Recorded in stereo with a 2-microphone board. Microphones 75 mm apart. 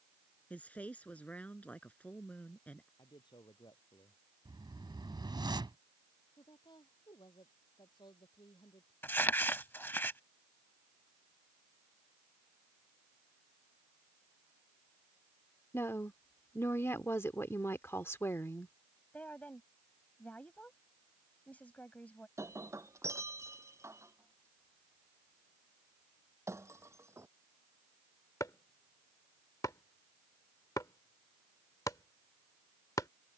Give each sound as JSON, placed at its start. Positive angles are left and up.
{"t": 0.5, "sound": "a woman speaking", "side_deg": 20}
{"t": 3.0, "sound": "a man speaking", "side_deg": 80}
{"t": 4.5, "sound": "a whoosh", "side_deg": -80}
{"t": 6.4, "sound": "a woman speaking", "side_deg": 80}
{"t": 9.0, "sound": "crumpling", "side_deg": 30}
{"t": 15.7, "sound": "a woman speaking", "side_deg": 35}
{"t": 19.1, "sound": "a woman speaking", "side_deg": 20}
{"t": 22.4, "sound": "breaking glass", "side_deg": -40}
{"t": 28.4, "sound": "chopping", "side_deg": 50}